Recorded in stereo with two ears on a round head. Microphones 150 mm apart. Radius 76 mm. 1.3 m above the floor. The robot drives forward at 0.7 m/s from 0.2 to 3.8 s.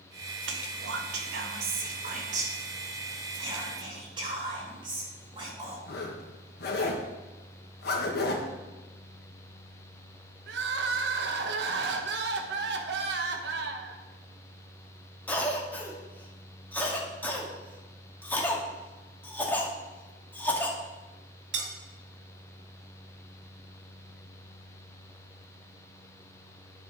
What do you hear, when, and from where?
0.5 s whispering: 75° right (ahead or behind), 1.3 m; by 5.8 s 30° right (ahead or behind), 2.5 m
5.9 s a zipper: 65° left (ahead or behind), 1.3 m
10.5 s crying: 75° right (ahead or behind), 1.0 m
15.3 s a cough: 10° left (ahead or behind), 2 m
21.5 s cutlery clinking: 75° right (ahead or behind), 2 m